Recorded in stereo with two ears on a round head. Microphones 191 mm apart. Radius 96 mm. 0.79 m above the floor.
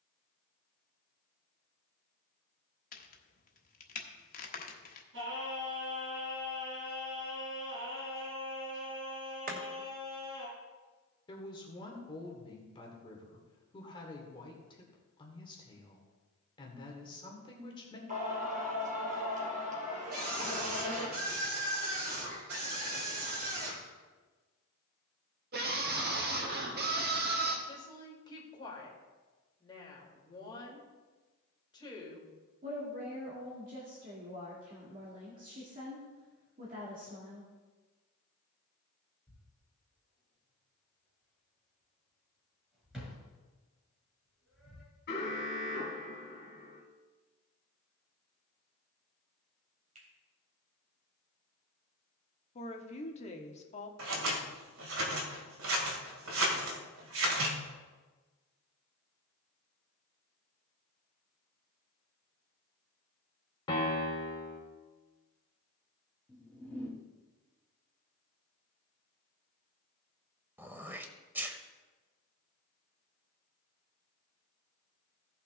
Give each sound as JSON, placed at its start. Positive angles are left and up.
{"t": 2.9, "sound": "a crack", "side_deg": 40, "distance_m": 1.2}
{"t": 5.1, "sound": "singing", "side_deg": -60, "distance_m": 5.5}
{"t": 9.5, "sound": "chopping", "side_deg": -45, "distance_m": 2.0}
{"t": 11.3, "sound": "a woman speaking", "side_deg": 25, "distance_m": 1.9}
{"t": 18.1, "sound": "singing", "side_deg": -40, "distance_m": 3.0}
{"t": 20.1, "sound": "a scream", "side_deg": -50, "distance_m": 3.5}
{"t": 25.5, "sound": "a scream", "side_deg": -50, "distance_m": 1.5}
{"t": 27.7, "sound": "a woman speaking", "side_deg": 20, "distance_m": 3.0}
{"t": 32.6, "sound": "a woman speaking", "side_deg": -40, "distance_m": 2.0}
{"t": 39.3, "sound": "a thud", "side_deg": -5, "distance_m": 5.0}
{"t": 45.1, "sound": "an alarm", "side_deg": 50, "distance_m": 2.0}
{"t": 50.0, "sound": "a finger snap", "side_deg": -35, "distance_m": 3.5}
{"t": 52.5, "sound": "a woman speaking", "side_deg": 30, "distance_m": 1.3}
{"t": 54.0, "sound": "scissors", "side_deg": -70, "distance_m": 2.0}
{"t": 63.7, "sound": "a piano", "side_deg": 20, "distance_m": 2.5}
{"t": 66.3, "sound": "a whoosh", "side_deg": 5, "distance_m": 1.6}
{"t": 70.6, "sound": "throat clearing", "side_deg": -10, "distance_m": 0.8}